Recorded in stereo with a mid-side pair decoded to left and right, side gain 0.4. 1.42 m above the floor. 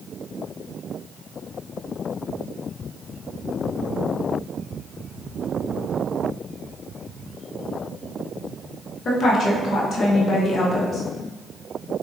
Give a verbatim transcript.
Kirkpatrick caught Tiny by the elbows.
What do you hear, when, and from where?
9.1 s a woman speaking: 55° left, 1.0 m